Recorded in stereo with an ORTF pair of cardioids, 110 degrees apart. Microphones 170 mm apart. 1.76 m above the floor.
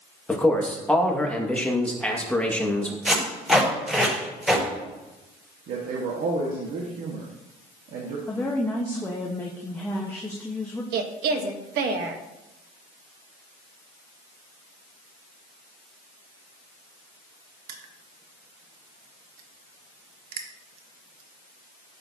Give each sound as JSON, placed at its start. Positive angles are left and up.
{"t": 0.3, "sound": "a man speaking", "azimuth_deg": 10, "distance_m": 2.0}
{"t": 3.0, "sound": "tape being pulled", "azimuth_deg": -5, "distance_m": 5.5}
{"t": 5.7, "sound": "a man speaking", "azimuth_deg": -65, "distance_m": 1.7}
{"t": 8.3, "sound": "a woman speaking", "azimuth_deg": 15, "distance_m": 1.3}
{"t": 10.9, "sound": "a woman speaking", "azimuth_deg": -70, "distance_m": 1.3}
{"t": 17.7, "sound": "crushing", "azimuth_deg": -70, "distance_m": 1.3}